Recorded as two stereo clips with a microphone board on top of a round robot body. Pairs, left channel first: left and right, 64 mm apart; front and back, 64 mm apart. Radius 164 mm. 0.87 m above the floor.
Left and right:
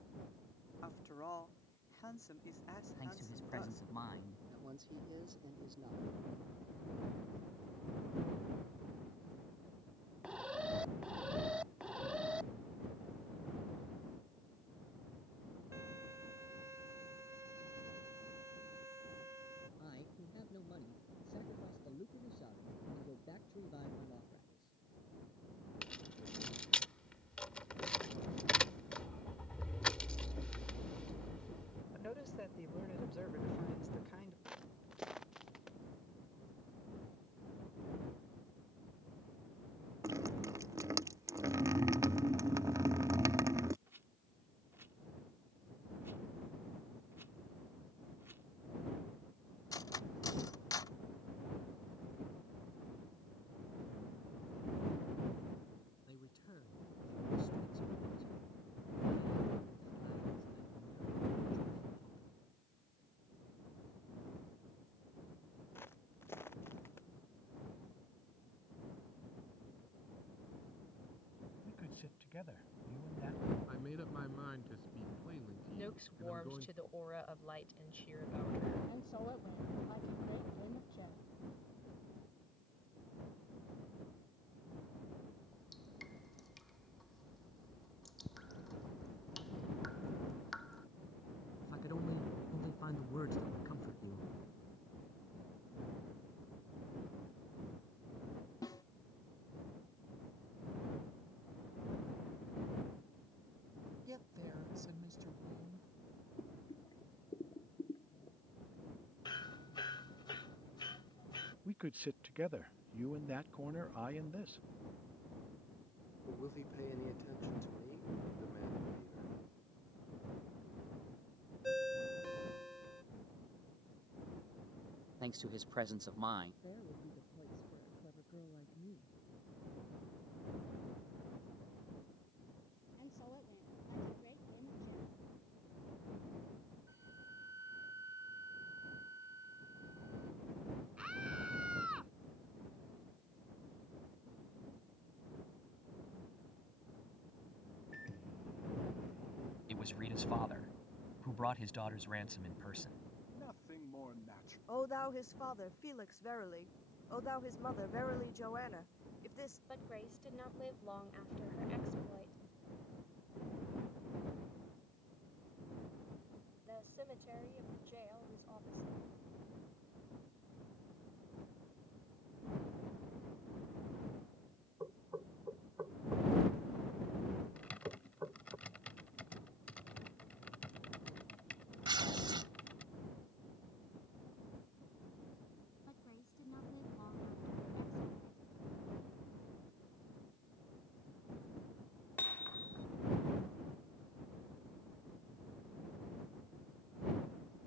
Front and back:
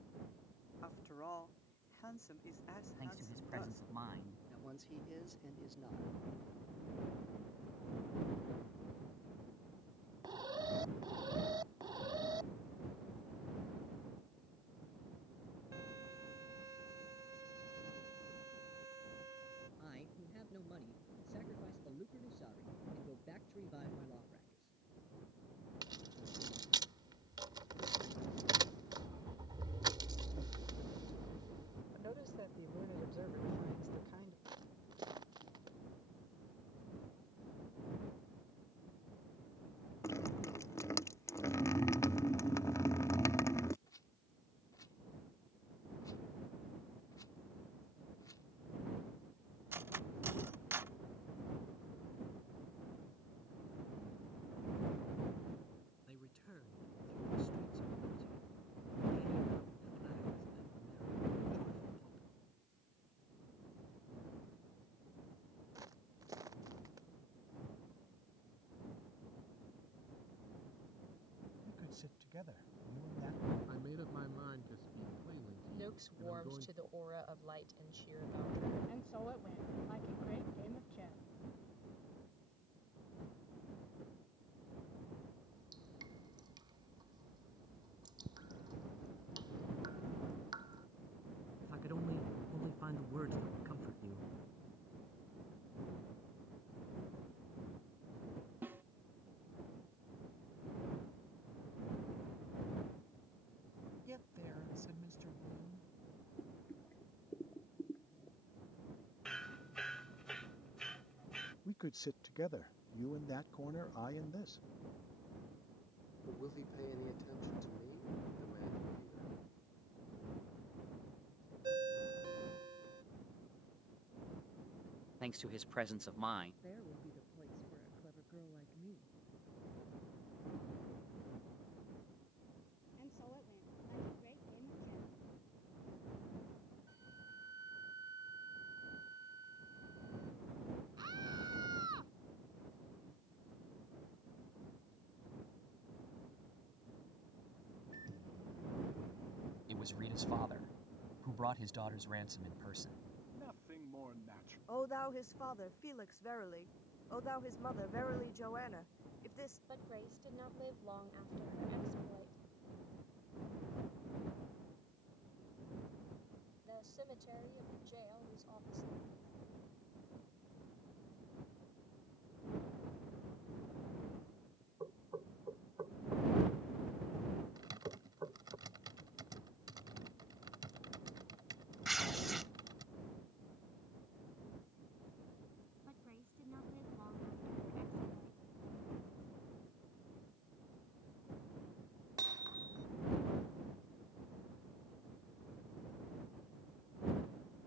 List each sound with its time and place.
0.8 s a man speaking: 45° left
3.0 s a man speaking: 130° left
4.5 s a man speaking: 90° right
10.2 s an alarm: 170° right
15.7 s a violin: 140° right
19.8 s a man speaking: 90° left
25.8 s keys jangling: 165° left
31.9 s a man speaking: 175° left
34.5 s footsteps: 170° right; by 35.8 s straight behind
40.0 s dripping: 45° right
43.9 s a rattle: 35° right
49.7 s cutlery clinking: 125° left
56.1 s a man speaking: 80° left
65.8 s footsteps: 145° left
71.6 s a man speaking: 155° left
73.7 s a man speaking: 170° left
75.7 s a woman speaking: 160° left
78.9 s a woman speaking: 75° left
85.4 s dripping: 175° left
91.6 s a man speaking: 125° left
98.6 s a snare drum: 120° left
104.1 s a woman speaking: 130° right
106.4 s boiling: 65° left
109.2 s hammering: 80° left
111.7 s a man speaking: 25° right
116.3 s a man speaking: 35° left
121.6 s a ringtone: straight behind
125.2 s a man speaking: 100° right
126.6 s a woman speaking: 85° left
133.0 s a woman speaking: 50° left
136.9 s a flute: 140° right
141.0 s a scream: 165° right
147.9 s a microwave: 175° right
149.7 s a man speaking: 160° left
153.3 s a man speaking: 125° left
154.7 s a woman speaking: 45° left
159.7 s a woman speaking: 170° left
166.7 s a woman speaking: 150° right
174.8 s knocking: 145° right
177.6 s typing on a keyboard: 160° left
181.8 s tearing paper: 95° right
185.9 s a woman speaking: 115° left
192.2 s hammering: 150° left